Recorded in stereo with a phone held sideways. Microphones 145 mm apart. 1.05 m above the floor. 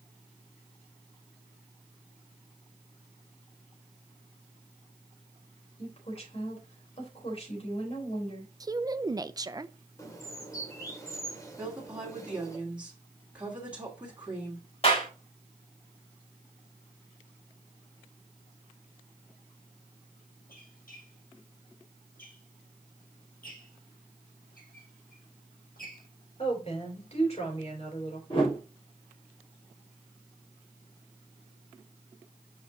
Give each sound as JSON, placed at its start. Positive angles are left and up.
{"t": 5.8, "sound": "a woman speaking", "side_deg": 45, "distance_m": 4.0}
{"t": 8.6, "sound": "a woman speaking", "side_deg": -25, "distance_m": 0.5}
{"t": 10.0, "sound": "a bird", "side_deg": 20, "distance_m": 1.9}
{"t": 11.6, "sound": "a woman speaking", "side_deg": -10, "distance_m": 2.5}
{"t": 14.8, "sound": "a clap", "side_deg": 40, "distance_m": 5.0}
{"t": 20.5, "sound": "a squeak", "side_deg": 80, "distance_m": 4.5}
{"t": 26.4, "sound": "a woman speaking", "side_deg": 45, "distance_m": 5.0}
{"t": 28.3, "sound": "a whoosh", "side_deg": 35, "distance_m": 3.0}